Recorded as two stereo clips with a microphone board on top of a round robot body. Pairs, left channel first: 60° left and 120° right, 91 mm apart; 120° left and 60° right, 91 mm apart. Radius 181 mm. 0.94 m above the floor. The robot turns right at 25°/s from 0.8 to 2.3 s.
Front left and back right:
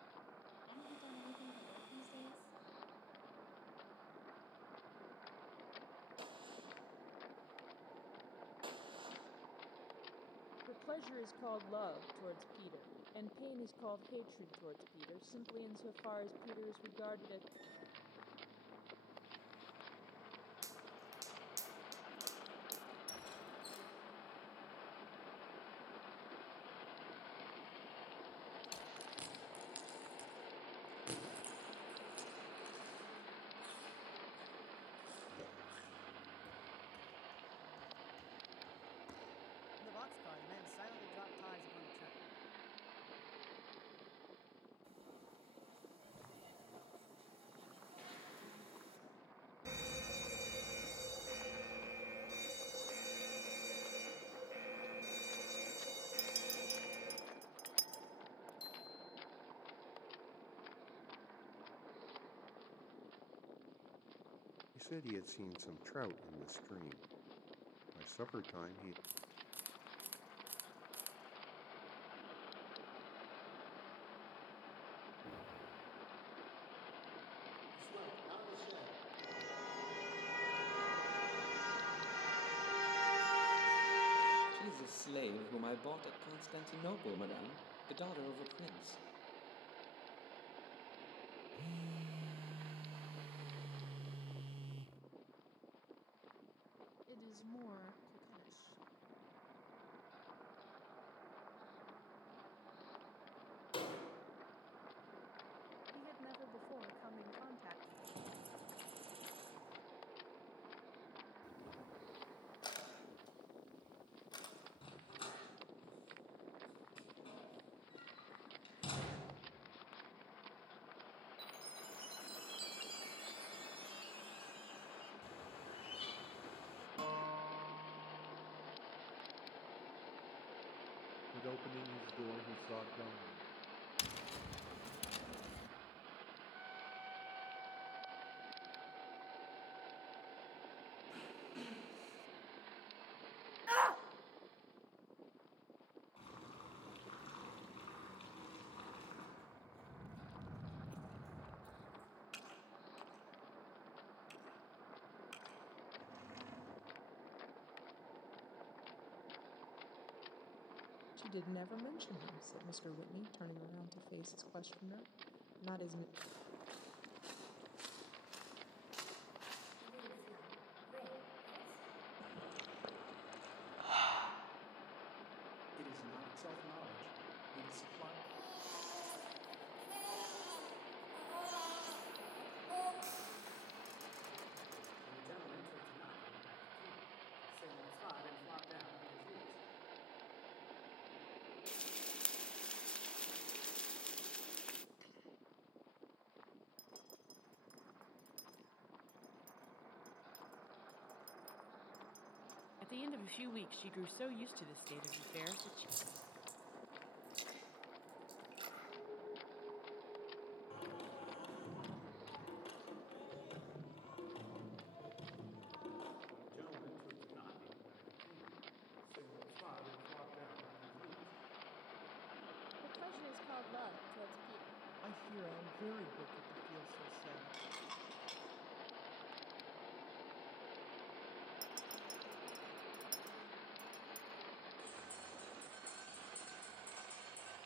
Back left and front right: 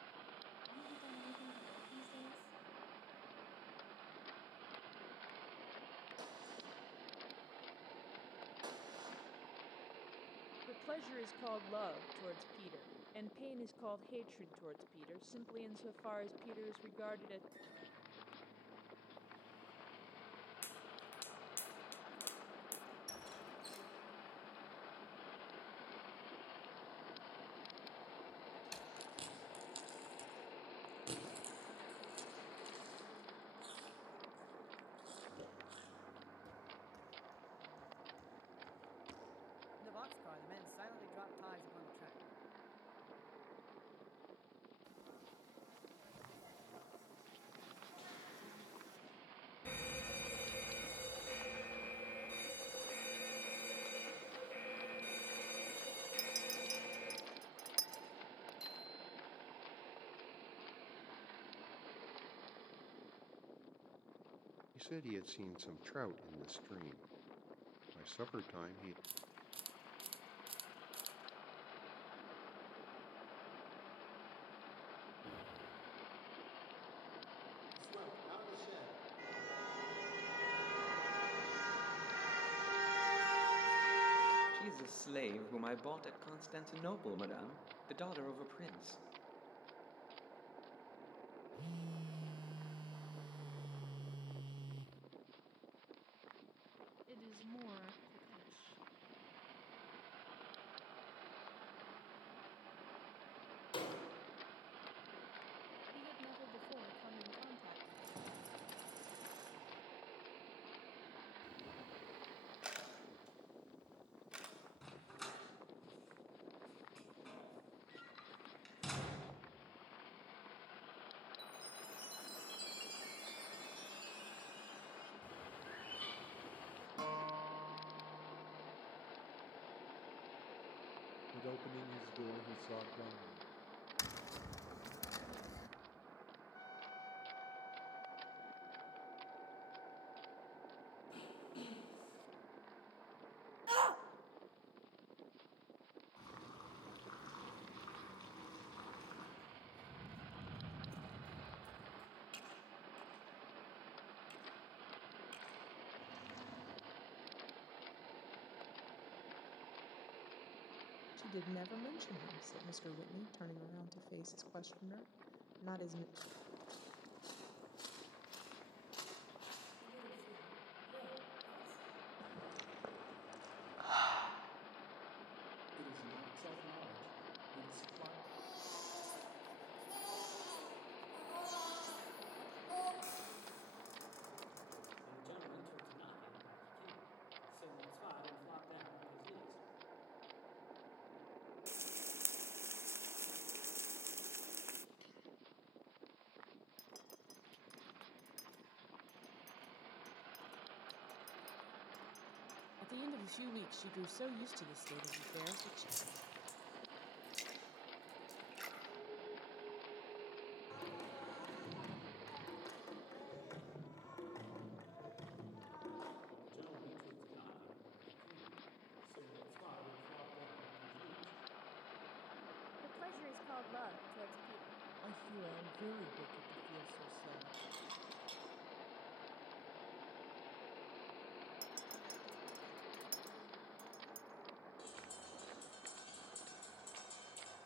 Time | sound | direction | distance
0.7 | a woman speaking | 90° left | 2.5 m
6.2 | a gunshot | 95° right | 2 m
10.7 | a woman speaking | 35° left | 0.5 m
17.5 | a microwave | 95° right | 4.5 m
20.6 | a pop | 175° right | 0.7 m
23.1 | a squeak | 35° left | 2.5 m
29.0 | chewing | 45° right | 4.5 m
35.3 | footsteps | 40° right | 1.2 m
39.8 | a man speaking | 5° left | 0.9 m
44.8 | frying | 115° right | 7.5 m
48.0 | an explosion | 135° left | 9 m
49.6 | a fire alarm | 175° right | 3.5 m
56.2 | a clink | 110° right | 0.6 m
58.6 | a bicycle bell | 25° left | 4 m
64.8 | a man speaking | 15° left | 0.9 m
69.0 | a camera shutter | 50° right | 0.8 m
75.2 | an explosion | 10° left | 5.5 m
77.7 | a man speaking | 95° right | 4.5 m
79.2 | a car horn | 5° left | 9.5 m
84.5 | a man speaking | 40° left | 1.6 m
91.5 | a phone buzzing | 100° right | 0.5 m
97.1 | a woman speaking | 15° left | 1.1 m
103.7 | a door slam | 90° left | 3 m
106.0 | a woman speaking | 60° right | 1.8 m
107.8 | keys jangling | 100° right | 1.2 m
111.4 | a camera shutter | 20° left | 4 m
114.8 | a dog barking | 30° left | 5 m
121.4 | a chime | 95° right | 7 m
125.2 | a bird | 45° left | 1.2 m
127.0 | a guitar | 100° right | 3.5 m
131.3 | a man speaking | 135° left | 0.7 m
134.0 | tapping | 65° left | 0.8 m
136.5 | a trumpet | 165° left | 2.5 m
141.1 | throat clearing | 150° left | 0.6 m
143.7 | a shout | 45° right | 0.8 m
146.2 | boiling | 75° left | 8 m
149.4 | footsteps | 115° right | 1.6 m
152.3 | typing on a keyboard | 30° right | 4.5 m
156.0 | a drawer | 175° left | 1.6 m
161.2 | a woman speaking | 85° left | 1.2 m
166.2 | footsteps | 165° left | 8 m
169.8 | a woman speaking | 45° right | 6 m
172.2 | a pop | 105° right | 1.8 m
175.8 | a man speaking | 30° right | 2.5 m
178.2 | a baby crying | 165° left | 6.5 m
183.0 | frying | straight behind | 2.5 m
185.1 | a man speaking | 130° left | 4 m
191.7 | frying | 15° right | 0.9 m
195.0 | a snare drum | 115° left | 8 m
196.8 | a clink | 150° right | 1.5 m
202.8 | a woman speaking | 15° right | 0.8 m
204.9 | dripping | 150° right | 3.5 m
208.8 | a flute | 45° left | 8.5 m
210.7 | singing | 65° left | 4 m
216.3 | a man speaking | 135° left | 5 m
222.8 | a woman speaking | 125° right | 0.5 m
225.0 | a woman speaking | 40° right | 1.1 m
227.5 | dishes clattering | 35° right | 3.5 m
231.6 | a clink | 80° right | 0.9 m
234.8 | a bird | 135° left | 6.5 m